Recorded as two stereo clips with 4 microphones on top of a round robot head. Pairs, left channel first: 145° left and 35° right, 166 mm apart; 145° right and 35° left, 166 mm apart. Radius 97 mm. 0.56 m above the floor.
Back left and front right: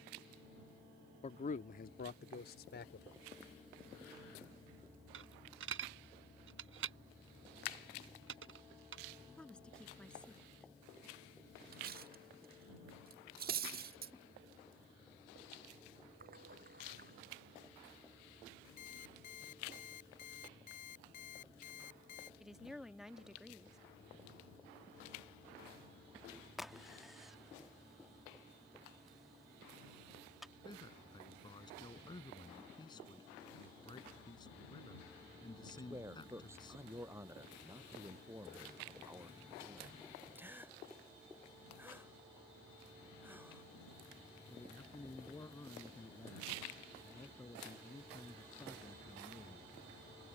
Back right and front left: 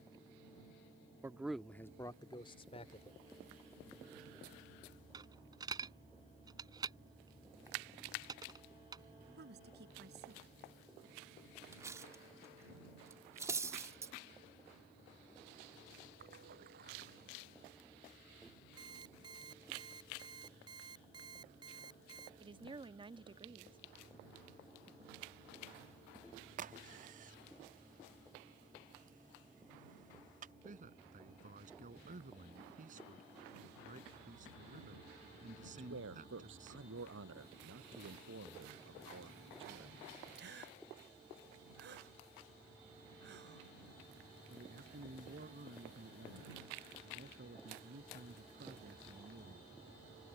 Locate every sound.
1.2 s a man speaking: 105° left; by 3.2 s 165° left
5.1 s a dropped coin: 35° right
9.3 s a woman speaking: 60° left
11.7 s cutlery clinking: 35° right
16.2 s a splash: straight ahead
18.8 s an alarm clock: 100° left
22.4 s a woman speaking: 50° left
26.6 s a crack: 55° left
30.6 s a man speaking: 80° left
35.8 s a man speaking: 40° left
40.4 s a gasp: 45° left
44.5 s a man speaking: 70° left